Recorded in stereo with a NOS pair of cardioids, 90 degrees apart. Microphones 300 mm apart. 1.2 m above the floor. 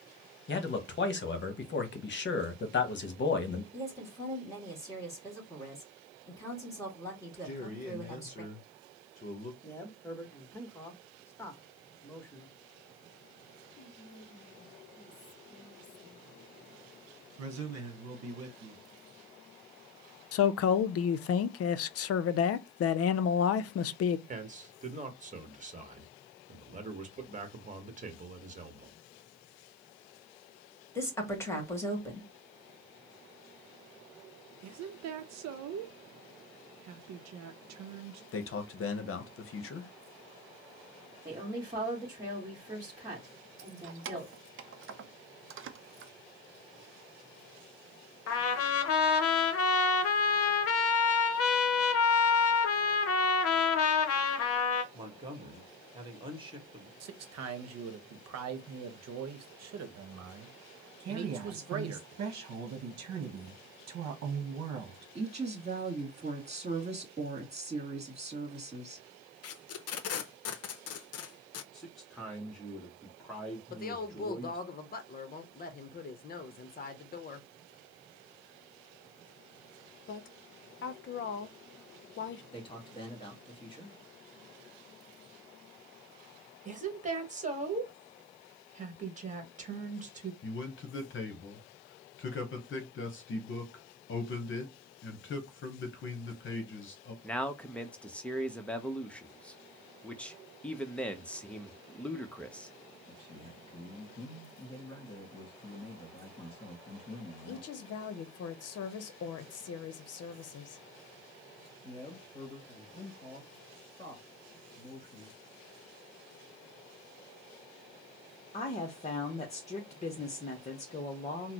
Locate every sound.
0.5 s a man speaking: 40° left, 1.0 m
3.7 s a woman speaking: 10° left, 2 m
7.4 s a man speaking: 25° left, 0.9 m
9.6 s a man speaking: 10° left, 1.2 m
13.8 s whispering: 25° left, 0.8 m
17.4 s a man speaking: 65° right, 1.1 m
20.3 s a man speaking: 60° left, 0.5 m
24.3 s a man speaking: 25° right, 1.2 m
30.9 s a woman speaking: 10° left, 1.7 m
34.6 s a woman speaking: 70° right, 0.6 m
38.3 s a man speaking: 50° left, 0.8 m
41.2 s a woman speaking: 10° right, 1.4 m
43.6 s keys jangling: 45° right, 0.6 m
48.3 s a trumpet: 55° left, 0.7 m
54.9 s a man speaking: 15° right, 1.6 m
57.0 s a man speaking: 65° right, 0.9 m
61.0 s a woman speaking: 65° right, 1.0 m
65.2 s a woman speaking: 25° right, 2 m
69.4 s tape being pulled: 60° left, 0.6 m
71.7 s a man speaking: straight ahead, 1.3 m
73.7 s a woman speaking: 30° left, 0.8 m
80.1 s a woman speaking: 45° left, 0.7 m
82.5 s a man speaking: 20° left, 1.7 m
86.7 s a woman speaking: 25° right, 1.5 m
90.4 s a man speaking: 45° left, 0.9 m
97.2 s a man speaking: 5° left, 0.7 m
103.1 s a man speaking: 20° left, 1.8 m
107.5 s a woman speaking: 60° left, 0.7 m
111.8 s a man speaking: 15° left, 2.5 m
118.5 s a woman speaking: 25° left, 0.8 m